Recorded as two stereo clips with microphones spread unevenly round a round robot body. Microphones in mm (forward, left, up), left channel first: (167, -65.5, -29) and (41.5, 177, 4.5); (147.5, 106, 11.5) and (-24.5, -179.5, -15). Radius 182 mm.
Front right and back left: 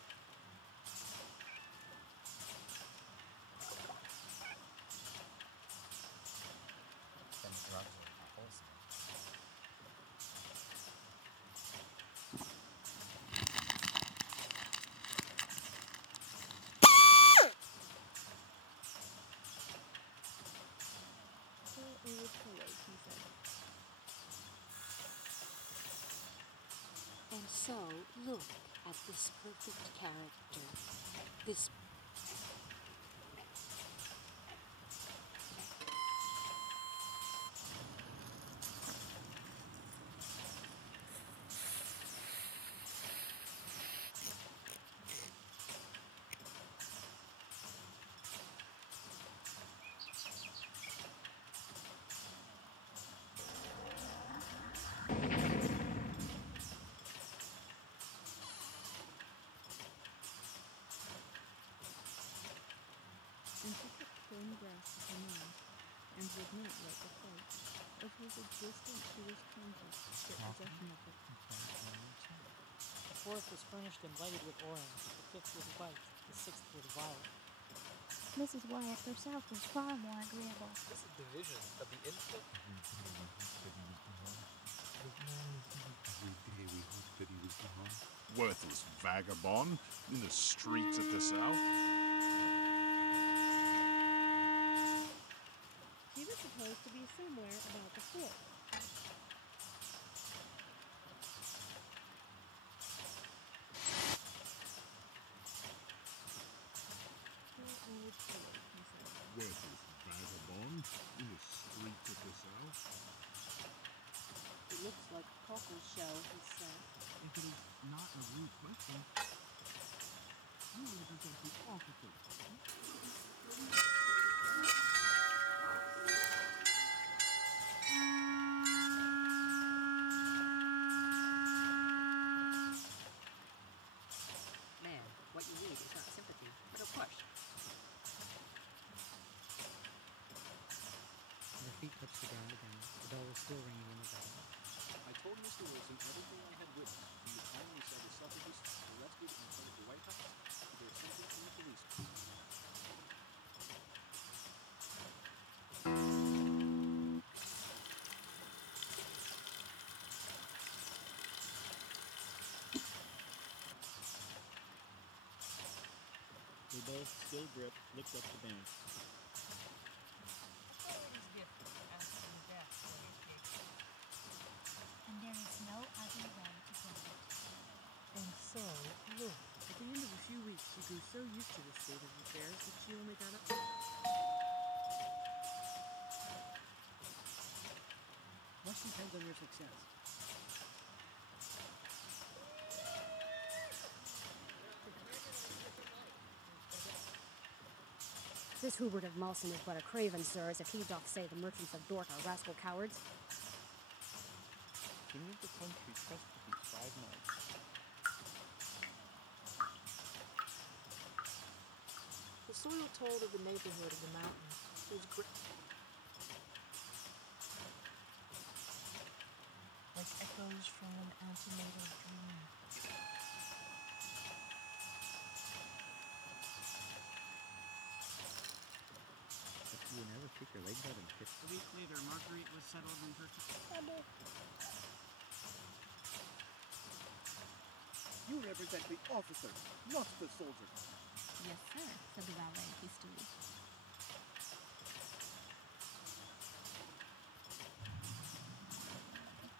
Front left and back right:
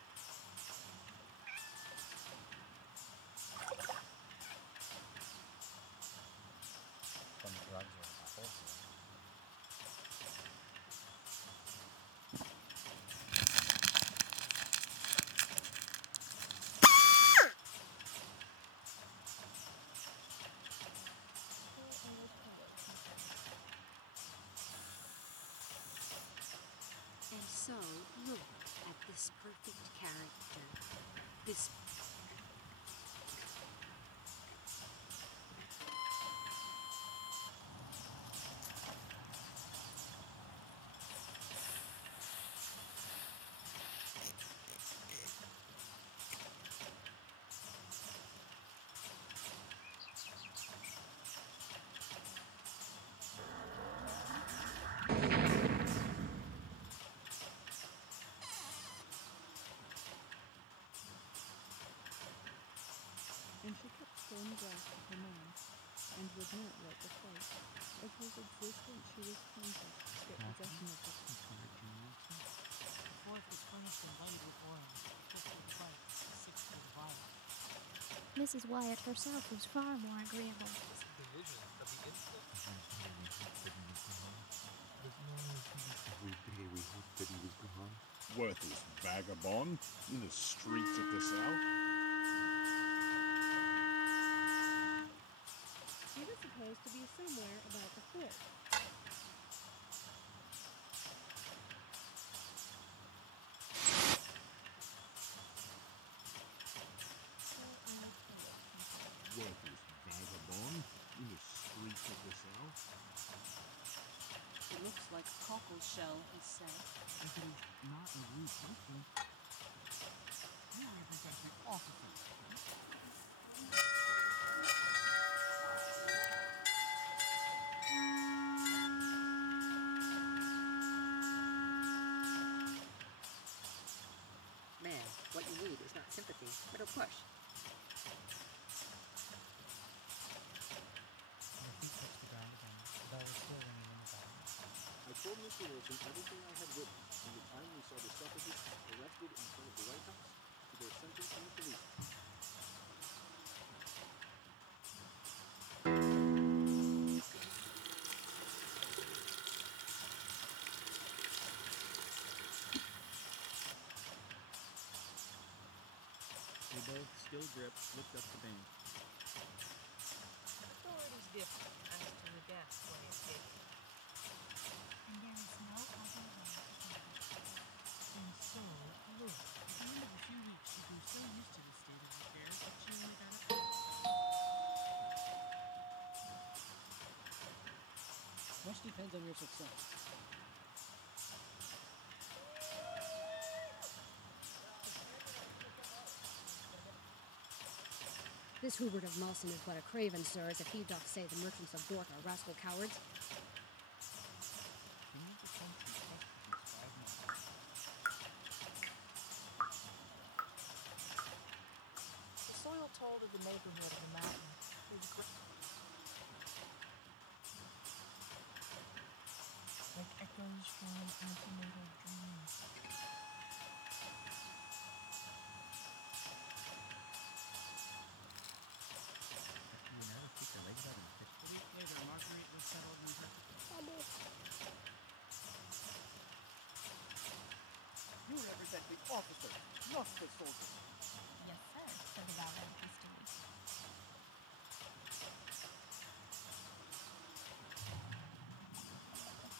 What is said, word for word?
And so, look at this perfect character, this and took up stone grass to her mouth, and would not let the fight, of whose existence she was conscious, get possession of it. The fourth was furnished and lighted with orange, the fifth with white, the sixth with violet. Missus Wyatt herself was far more agreeable. This division of the insect. Worthless vagabond in the streets of the south. It is supposed to be somewhere about the fort. Worthless vagabond in the streets of the south. It looks like cockle shell, he said. If it is not a blue person, you represent the officers. Man, what you need is not sympathy, but a push. Her feet touched the ground again. The bell was still ringing in the garden. I told Mister Wilson everything I had witnessed from the time we saw the separatists arrested in front of the White House to their sentence in the police. They both, still gripped, looked up the bank. Authorities different as to the death of the case. And there is no other way to get it. And so, look, at the end of a few weeks, she grew so used to the state of affairs that she only got up. Much depends on your success. This Hubert of Malson is but a craven, sir, as if he doth say the merchants of Dork are rascal cowards. We need the country trusted these five months. The soil told of the neighborhood of the mountain is great. Like echoes from an antenatal dream. You would never kick your legs out and fit. A week later, Marguerite was settled in her father. You represent the officer, not the soldier. Yes, sir, said the valet hastily.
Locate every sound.
1.4 s a cat meowing: 170° right; by 4.6 s 115° left
3.6 s a splash: 135° right
7.4 s a man speaking: 140° left
12.3 s crumpling: 160° right
16.8 s a drill: 5° left
21.8 s a woman speaking: 55° left
24.7 s sawing: 20° left
27.3 s a woman speaking: 10° left
30.7 s ticking: 5° left
35.8 s a violin: 105° left
37.6 s footsteps: 90° left; by 44.1 s 60° left
44.2 s tape being pulled: 5° right
49.8 s a bird: 110° left
53.4 s an explosion: 90° right
58.4 s a cupboard door: 30° right
63.6 s a woman speaking: 10° right
70.1 s a man speaking: 130° left
73.1 s a man speaking: 25° left
78.4 s a woman speaking: 160° right
80.9 s a man speaking: 20° left
82.5 s a man speaking: 175° right
86.1 s a man speaking: 150° left
88.3 s a man speaking: 130° left
90.6 s a flute: 10° left
96.1 s a woman speaking: 5° right
98.7 s dishes clattering: 130° right
103.7 s dripping: 80° right
107.6 s a woman speaking: 90° left
109.3 s a man speaking: 10° right
114.7 s a woman speaking: 165° right
117.2 s a man speaking: 105° left
119.2 s dishes clattering: 30° left
120.7 s a man speaking: 145° right
122.7 s a chime: 90° left
127.9 s a flute: 105° left
134.8 s a man speaking: 70° right
141.6 s a man speaking: 65° left
145.1 s a man speaking: 145° left
152.0 s a cupboard door: 35° left
155.8 s a guitar: 70° right
157.3 s a running tap: 90° right
162.7 s a whoosh: 20° left
166.7 s a man speaking: straight ahead
170.7 s a woman speaking: 80° right
175.1 s a woman speaking: 25° left
178.1 s a woman speaking: 20° left
179.7 s a woman speaking: 40° left
183.5 s a doorbell: 115° right
188.6 s a man speaking: 175° left
192.4 s a shout: 65° left
198.6 s a woman speaking: 30° left
205.0 s a man speaking: 35° left
206.5 s dripping: 25° right
212.5 s a woman speaking: 85° left
214.2 s a gunshot: 85° right
219.9 s a woman speaking: 125° left
222.8 s a violin: 100° left
228.2 s crushing: 40° left
229.7 s a man speaking: 60° left
231.4 s a man speaking: 85° left
233.5 s a child speaking: 140° left
238.3 s a man speaking: 60° left
241.4 s a woman speaking: 60° left
247.8 s a splash: 80° left